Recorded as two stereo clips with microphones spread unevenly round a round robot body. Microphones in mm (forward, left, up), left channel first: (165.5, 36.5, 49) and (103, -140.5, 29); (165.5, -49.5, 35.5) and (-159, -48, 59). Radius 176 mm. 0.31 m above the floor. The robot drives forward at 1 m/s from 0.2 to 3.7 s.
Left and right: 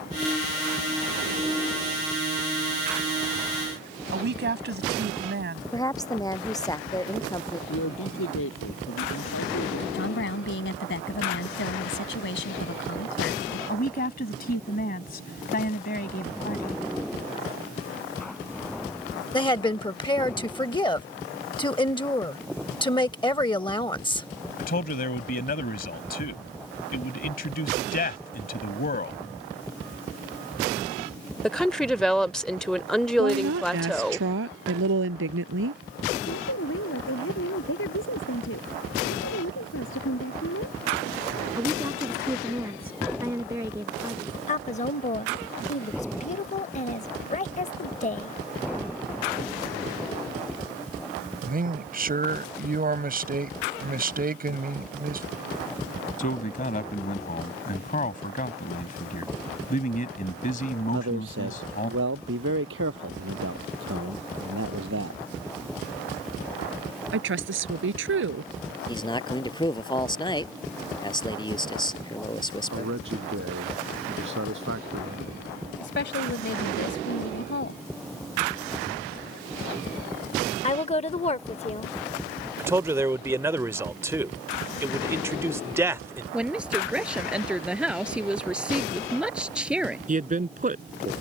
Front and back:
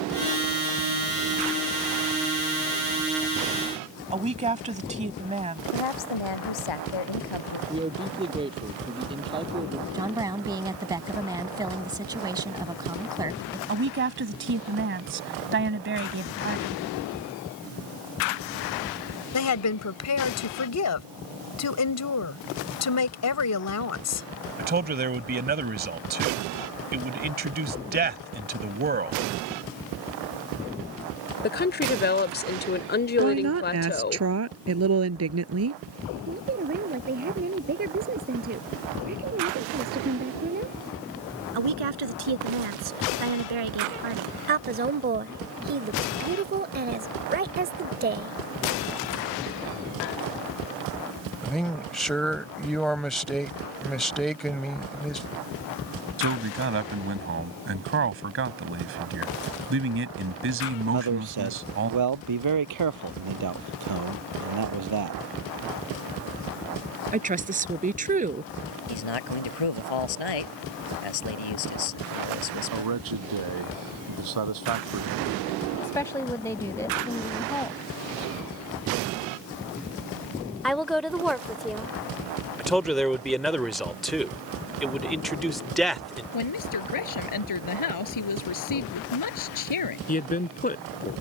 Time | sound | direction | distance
4.1 | a woman speaking | 110° right | ?
5.7 | a woman speaking | straight ahead | ?
7.7 | a man speaking | 105° left | ?
9.9 | a woman speaking | 100° left | ?
13.7 | a woman speaking | 125° left | ?
19.3 | a woman speaking | 5° left | ?
24.6 | a man speaking | 120° left | ?
31.4 | a woman speaking | 25° right | ?
33.2 | a woman speaking | 135° right | ?
36.3 | a woman speaking | 115° left | ?
41.5 | a woman speaking | 170° left | ?
44.5 | a woman speaking | 125° left | ?
51.4 | a man speaking | 85° right | ?
56.2 | a man speaking | 130° left | ?
60.9 | a man speaking | 150° right | ?
67.1 | a woman speaking | 115° right | ?
68.9 | a man speaking | 5° left | ?
72.7 | a man speaking | 155° right | ?
75.8 | a woman speaking | 80° left | ?
80.6 | a woman speaking | 80° left | ?
82.6 | a man speaking | 80° right | ?
86.3 | a woman speaking | 25° right | ?
90.1 | a man speaking | 65° right | ?